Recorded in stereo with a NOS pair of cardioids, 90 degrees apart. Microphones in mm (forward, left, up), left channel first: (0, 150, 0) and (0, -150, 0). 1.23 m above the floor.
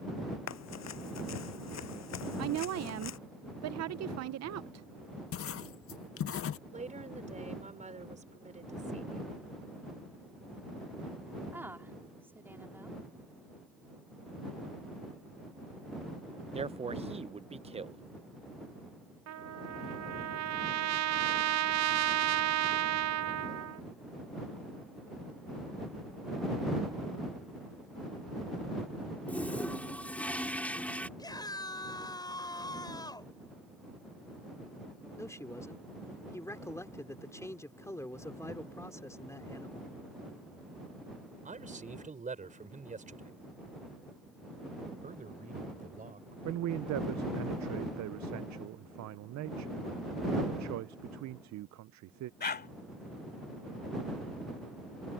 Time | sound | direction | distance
0.5 | running footsteps | 65° left | ?
2.4 | a woman speaking | 60° right | ?
5.3 | writing | 50° left | ?
6.7 | a woman speaking | 25° right | ?
11.5 | a woman speaking | 5° right | ?
16.5 | a man speaking | 20° right | ?
19.3 | a trumpet | 60° right | ?
29.3 | a toilet flushing | 5° left | ?
31.2 | a scream | 15° left | ?
35.2 | a man speaking | 10° left | ?
41.5 | a man speaking | 25° right | ?
45.0 | a man speaking | 25° right | ?
46.5 | a man speaking | 65° right | ?
52.4 | a dog barking | 35° left | ?